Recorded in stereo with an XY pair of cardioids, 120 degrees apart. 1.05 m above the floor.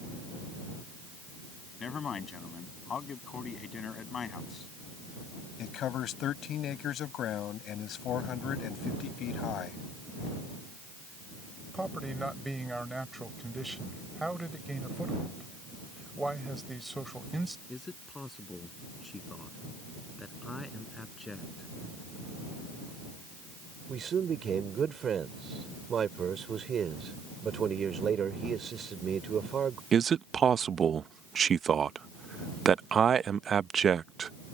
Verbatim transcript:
Never mind, gentlemen. I'll give Cody a dinner at my house. It covers thirteen acres of ground and is four hundred fifty feet high. Poverty not being our natural condition, how did it gain a foothold? Why has these social instincts... Is it possible, she thought, that I am abject? We soon became good friends. My purse was his, but twenty years later he assisted me to a far... Is it possible, she thought, that I am abject?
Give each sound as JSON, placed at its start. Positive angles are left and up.
{"t": 1.8, "sound": "a man speaking", "azimuth_deg": 40}
{"t": 5.6, "sound": "a man speaking", "azimuth_deg": 60}
{"t": 11.7, "sound": "a man speaking", "azimuth_deg": -10}
{"t": 17.7, "sound": "a man speaking", "azimuth_deg": 15}
{"t": 23.9, "sound": "a man speaking", "azimuth_deg": -40}
{"t": 29.9, "sound": "a man speaking", "azimuth_deg": -40}